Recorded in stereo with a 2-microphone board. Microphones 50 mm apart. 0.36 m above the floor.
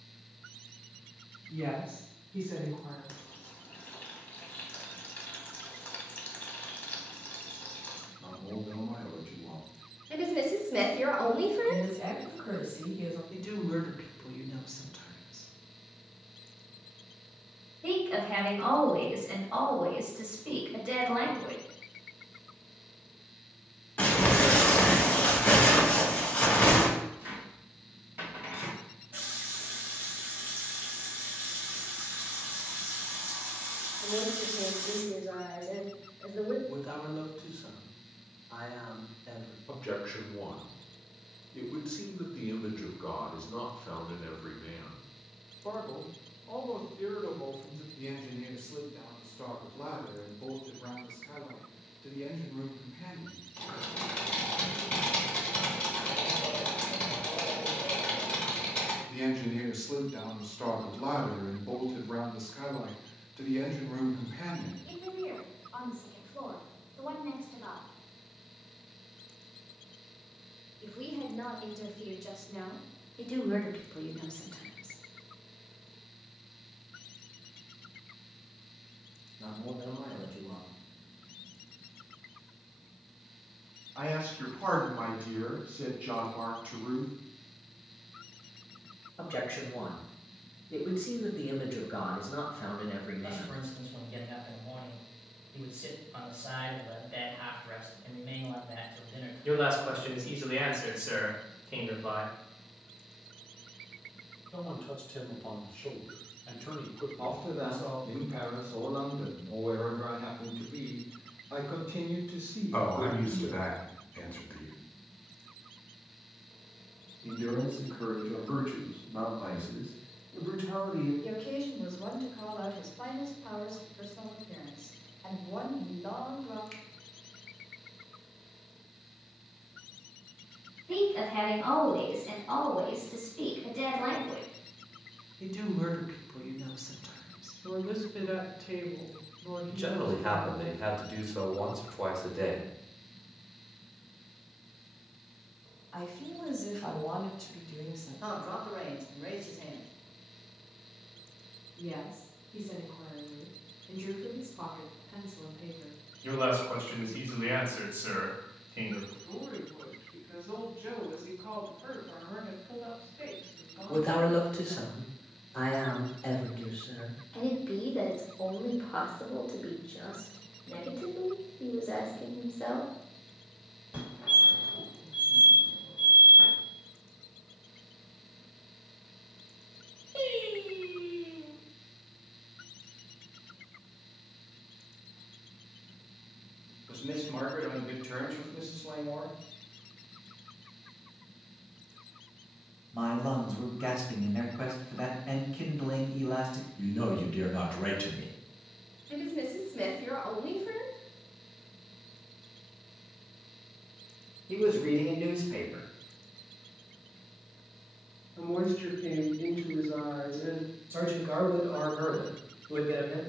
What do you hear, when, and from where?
1.5 s a woman speaking: 45° right (ahead or behind), 1.6 m; by 3.0 s 30° right (ahead or behind), 2.5 m
3.1 s frying: 35° left (ahead or behind), 0.8 m
8.2 s a man speaking: 30° right (ahead or behind), 2 m
10.1 s a woman speaking: 20° right (ahead or behind), 0.8 m
11.7 s a woman speaking: 40° right (ahead or behind), 2 m
13.3 s a woman speaking: 10° left (ahead or behind), 0.9 m
17.8 s a woman speaking: 25° right (ahead or behind), 1.6 m
24.0 s crumpling: 35° left (ahead or behind), 1.2 m
27.2 s a cupboard door: 45° right (ahead or behind), 1.7 m
29.1 s a running tap: 50° right (ahead or behind), 1.3 m
34.0 s a woman speaking: 25° right (ahead or behind), 1.1 m
36.7 s a man speaking: 20° right (ahead or behind), 0.9 m
39.7 s a man speaking: 15° left (ahead or behind), 1.0 m
45.6 s a man speaking: 25° left (ahead or behind), 0.8 m
48.0 s a man speaking: 15° left (ahead or behind), 1.0 m
53.6 s typing on a keyboard: 20° left (ahead or behind), 1.1 m
59.1 s a man speaking: 5° right (ahead or behind), 0.8 m
64.8 s a woman speaking: 60° right (ahead or behind), 1.8 m
70.8 s a woman speaking: centre (ahead or behind), 1.0 m
73.2 s a woman speaking: 20° left (ahead or behind), 0.8 m
79.4 s a man speaking: 25° right (ahead or behind), 0.9 m
84.0 s a man speaking: 35° right (ahead or behind), 1.9 m
89.2 s a man speaking: 30° left (ahead or behind), 1.0 m
93.2 s a man speaking: 25° right (ahead or behind), 1.7 m
99.4 s a man speaking: 20° right (ahead or behind), 1.3 m
104.5 s a man speaking: 20° left (ahead or behind), 1.3 m
107.2 s a man speaking: 55° right (ahead or behind), 1.4 m
112.7 s a man speaking: 35° left (ahead or behind), 1.1 m
117.2 s a man speaking: 35° right (ahead or behind), 2.0 m
121.2 s a woman speaking: 10° left (ahead or behind), 1.5 m
126.7 s a finger snap: 10° left (ahead or behind), 0.6 m
130.9 s a woman speaking: centre (ahead or behind), 2 m
135.4 s a woman speaking: 10° right (ahead or behind), 0.8 m
137.6 s a woman speaking: 5° right (ahead or behind), 0.8 m
139.7 s a man speaking: 10° right (ahead or behind), 0.8 m
145.9 s a woman speaking: centre (ahead or behind), 1.4 m
148.2 s a man speaking: 20° right (ahead or behind), 1.0 m
151.8 s a woman speaking: 40° right (ahead or behind), 1.7 m
156.2 s a man speaking: 55° right (ahead or behind), 1.6 m
159.2 s a woman speaking: 50° right (ahead or behind), 2 m
163.9 s a man speaking: 10° left (ahead or behind), 0.9 m
167.3 s a woman speaking: 20° left (ahead or behind), 0.8 m
173.9 s a fire alarm: 30° right (ahead or behind), 2.0 m
180.2 s singing: 40° right (ahead or behind), 1.1 m
186.9 s a man speaking: 10° right (ahead or behind), 1.0 m
192.9 s a man speaking: 15° right (ahead or behind), 1.2 m
196.8 s a man speaking: 25° left (ahead or behind), 1.4 m
199.1 s a woman speaking: 25° left (ahead or behind), 1.7 m
204.5 s a man speaking: 30° right (ahead or behind), 0.9 m
208.4 s a woman speaking: 20° left (ahead or behind), 1.2 m
210.9 s a man speaking: 50° right (ahead or behind), 1.2 m